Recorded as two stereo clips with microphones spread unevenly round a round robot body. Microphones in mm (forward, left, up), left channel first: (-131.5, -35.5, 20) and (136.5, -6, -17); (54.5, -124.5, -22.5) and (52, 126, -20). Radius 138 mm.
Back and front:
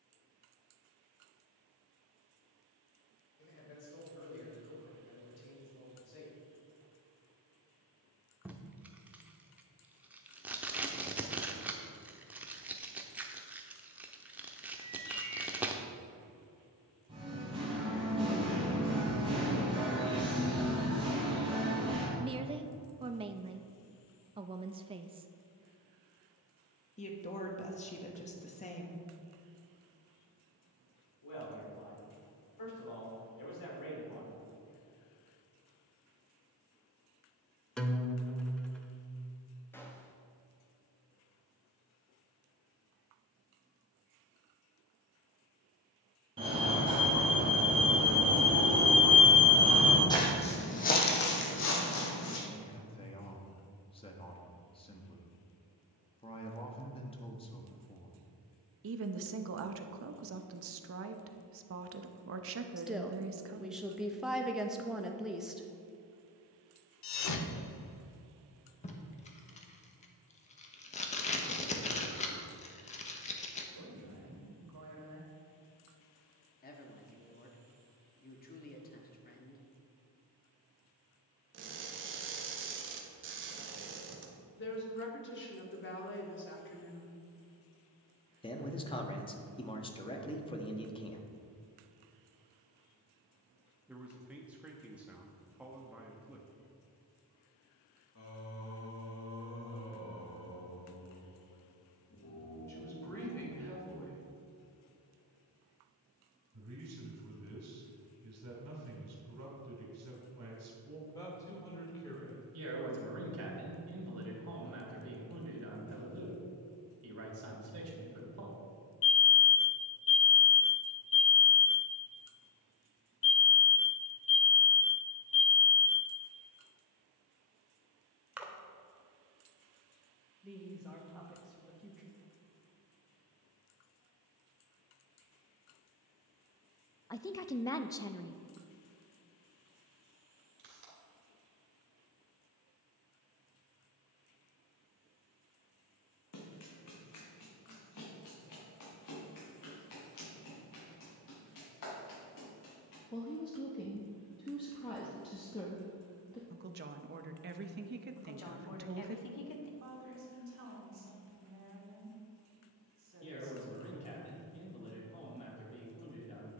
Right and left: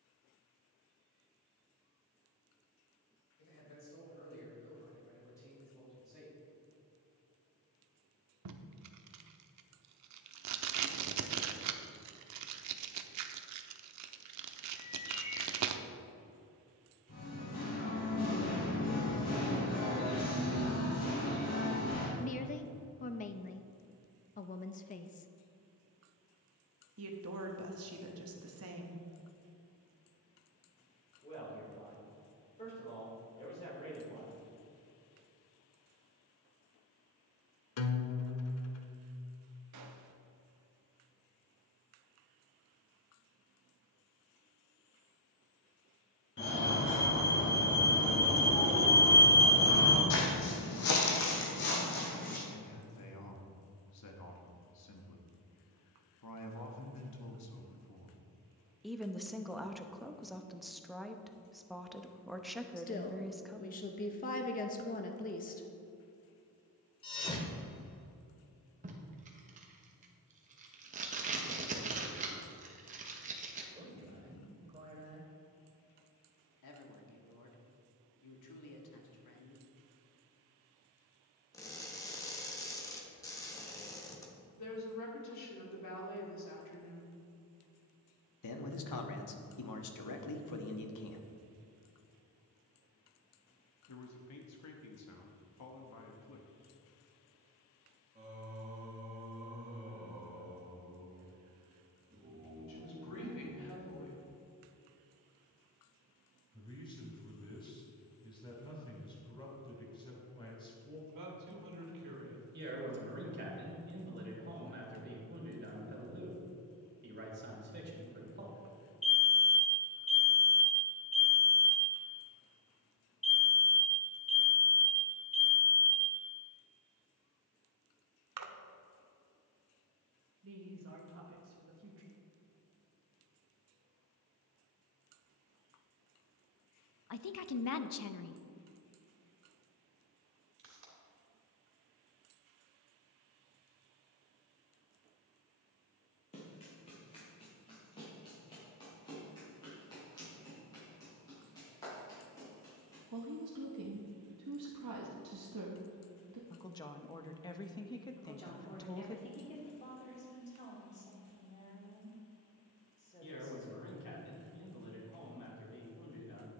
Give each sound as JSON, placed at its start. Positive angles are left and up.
{"t": 3.4, "sound": "a man speaking", "azimuth_deg": -130, "distance_m": 4.0}
{"t": 8.4, "sound": "tape being pulled", "azimuth_deg": 95, "distance_m": 0.7}
{"t": 14.8, "sound": "a bird", "azimuth_deg": -95, "distance_m": 3.5}
{"t": 17.1, "sound": "singing", "azimuth_deg": -70, "distance_m": 4.0}
{"t": 22.2, "sound": "a woman speaking", "azimuth_deg": -45, "distance_m": 0.6}
{"t": 27.0, "sound": "a woman speaking", "azimuth_deg": 120, "distance_m": 1.2}
{"t": 31.2, "sound": "a man speaking", "azimuth_deg": -160, "distance_m": 3.5}
{"t": 37.8, "sound": "a guitar", "azimuth_deg": -90, "distance_m": 0.8}
{"t": 39.7, "sound": "a gunshot", "azimuth_deg": 100, "distance_m": 0.9}
{"t": 46.4, "sound": "a fire alarm", "azimuth_deg": -55, "distance_m": 3.0}
{"t": 50.1, "sound": "footsteps", "azimuth_deg": -105, "distance_m": 2.0}
{"t": 52.5, "sound": "a man speaking", "azimuth_deg": -100, "distance_m": 1.4}
{"t": 58.8, "sound": "a woman speaking", "azimuth_deg": 0, "distance_m": 0.8}
{"t": 62.8, "sound": "a woman speaking", "azimuth_deg": -70, "distance_m": 0.9}
{"t": 67.0, "sound": "a thud", "azimuth_deg": -160, "distance_m": 0.9}
{"t": 68.8, "sound": "tape being pulled", "azimuth_deg": 125, "distance_m": 1.0}
{"t": 73.7, "sound": "a man speaking", "azimuth_deg": 25, "distance_m": 3.0}
{"t": 76.6, "sound": "a man speaking", "azimuth_deg": -115, "distance_m": 1.6}
{"t": 81.5, "sound": "crushing", "azimuth_deg": -15, "distance_m": 1.5}
{"t": 84.6, "sound": "a woman speaking", "azimuth_deg": -120, "distance_m": 2.0}
{"t": 88.4, "sound": "a man speaking", "azimuth_deg": -100, "distance_m": 1.1}
{"t": 93.9, "sound": "a man speaking", "azimuth_deg": -75, "distance_m": 1.0}
{"t": 98.2, "sound": "singing", "azimuth_deg": 150, "distance_m": 1.6}
{"t": 102.7, "sound": "a woman speaking", "azimuth_deg": -90, "distance_m": 3.5}
{"t": 106.5, "sound": "a man speaking", "azimuth_deg": -20, "distance_m": 3.5}
{"t": 111.1, "sound": "a man speaking", "azimuth_deg": 105, "distance_m": 2.0}
{"t": 112.5, "sound": "a man speaking", "azimuth_deg": 40, "distance_m": 3.0}
{"t": 119.0, "sound": "a fire alarm", "azimuth_deg": 180, "distance_m": 4.0}
{"t": 128.4, "sound": "a splash", "azimuth_deg": 95, "distance_m": 1.0}
{"t": 130.4, "sound": "a woman speaking", "azimuth_deg": 85, "distance_m": 1.3}
{"t": 137.1, "sound": "a woman speaking", "azimuth_deg": -95, "distance_m": 0.5}
{"t": 140.6, "sound": "a pop", "azimuth_deg": 55, "distance_m": 2.5}
{"t": 146.3, "sound": "running footsteps", "azimuth_deg": -155, "distance_m": 3.0}
{"t": 153.1, "sound": "a woman speaking", "azimuth_deg": 110, "distance_m": 0.9}
{"t": 156.5, "sound": "a woman speaking", "azimuth_deg": -20, "distance_m": 0.8}
{"t": 158.2, "sound": "a woman speaking", "azimuth_deg": -160, "distance_m": 1.6}
{"t": 159.8, "sound": "a woman speaking", "azimuth_deg": -30, "distance_m": 3.0}
{"t": 163.2, "sound": "a man speaking", "azimuth_deg": -105, "distance_m": 3.0}